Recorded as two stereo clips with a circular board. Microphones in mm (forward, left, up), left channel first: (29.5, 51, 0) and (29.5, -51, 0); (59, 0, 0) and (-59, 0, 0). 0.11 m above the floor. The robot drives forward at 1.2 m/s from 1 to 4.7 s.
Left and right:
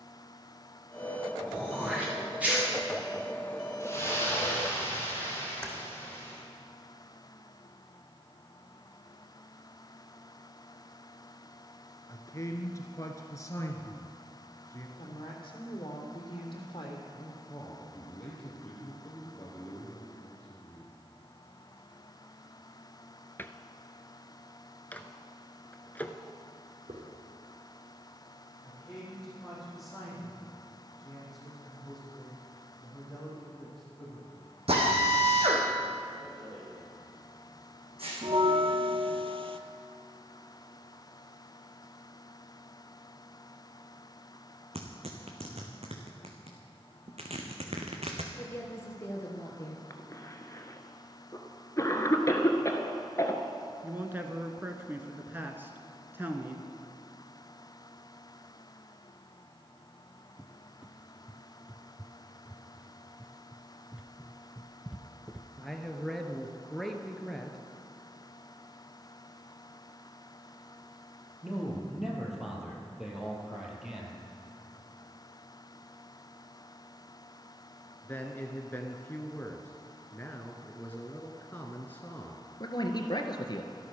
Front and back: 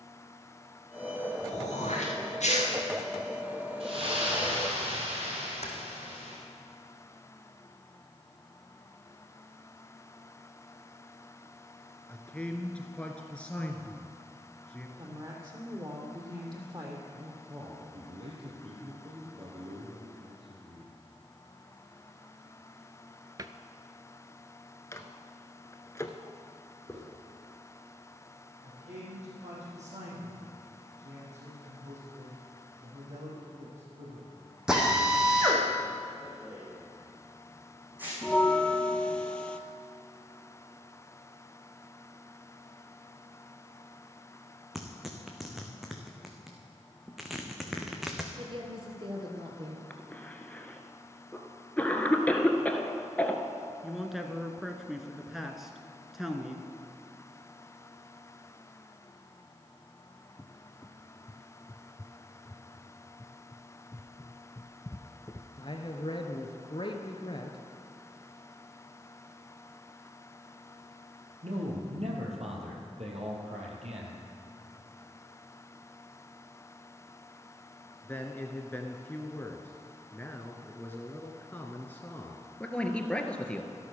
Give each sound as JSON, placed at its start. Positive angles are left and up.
{"t": 1.5, "sound": "throat clearing", "azimuth_deg": -10, "distance_m": 6.5}
{"t": 3.8, "sound": "a splash", "azimuth_deg": 150, "distance_m": 4.0}
{"t": 5.6, "sound": "typing on a keyboard", "azimuth_deg": 10, "distance_m": 3.0}
{"t": 12.1, "sound": "a man speaking", "azimuth_deg": 70, "distance_m": 1.4}
{"t": 15.0, "sound": "a woman speaking", "azimuth_deg": 125, "distance_m": 3.5}
{"t": 17.1, "sound": "a man speaking", "azimuth_deg": 160, "distance_m": 3.0}
{"t": 23.4, "sound": "a cupboard door", "azimuth_deg": 145, "distance_m": 0.6}
{"t": 24.9, "sound": "a microwave", "azimuth_deg": 35, "distance_m": 0.9}
{"t": 26.9, "sound": "a hiss", "azimuth_deg": -75, "distance_m": 6.0}
{"t": 28.6, "sound": "a man speaking", "azimuth_deg": 180, "distance_m": 5.5}
{"t": 34.7, "sound": "a drill", "azimuth_deg": -95, "distance_m": 3.0}
{"t": 36.2, "sound": "a rattle", "azimuth_deg": -105, "distance_m": 5.5}
{"t": 38.2, "sound": "a bell", "azimuth_deg": -80, "distance_m": 0.9}
{"t": 44.8, "sound": "tearing paper", "azimuth_deg": -90, "distance_m": 1.8}
{"t": 48.4, "sound": "a woman speaking", "azimuth_deg": 150, "distance_m": 2.5}
{"t": 49.9, "sound": "a cough", "azimuth_deg": 65, "distance_m": 1.5}
{"t": 53.8, "sound": "a man speaking", "azimuth_deg": -95, "distance_m": 1.3}
{"t": 60.4, "sound": "a cupboard door", "azimuth_deg": -20, "distance_m": 0.8}
{"t": 65.6, "sound": "a man speaking", "azimuth_deg": 5, "distance_m": 1.6}
{"t": 71.4, "sound": "a man speaking", "azimuth_deg": -175, "distance_m": 3.5}
{"t": 78.0, "sound": "a man speaking", "azimuth_deg": 50, "distance_m": 1.2}
{"t": 82.6, "sound": "a man speaking", "azimuth_deg": 75, "distance_m": 1.5}